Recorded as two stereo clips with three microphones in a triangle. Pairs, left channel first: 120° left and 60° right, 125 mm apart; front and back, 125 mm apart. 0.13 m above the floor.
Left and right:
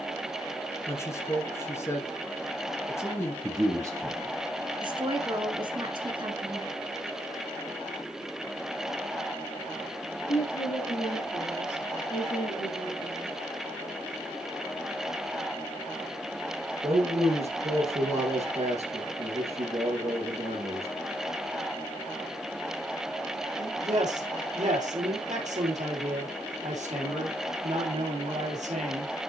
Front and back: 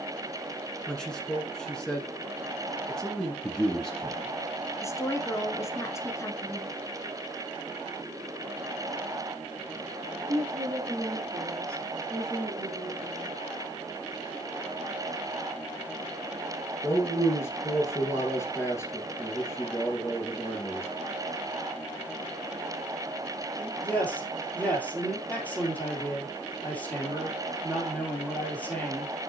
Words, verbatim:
When she spoke, she said, "It's only Bedelia cat." The Story Girl was not to be comforted. He appeared in many colors, using the Indian name. Don't lose poor Fumado's basket in which she brought away the diamonds. Yes, yes, an excellent idea, I stammered, not knowing what I was saying.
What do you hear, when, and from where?
0.9 s a man speaking: 80° left, 1.5 m
3.4 s a man speaking: 80° right, 1.1 m
4.8 s a woman speaking: 50° right, 1.4 m
10.3 s a woman speaking: 110° left, 3.5 m
16.8 s a man speaking: 65° right, 2.5 m
23.6 s a man speaking: 75° right, 2.5 m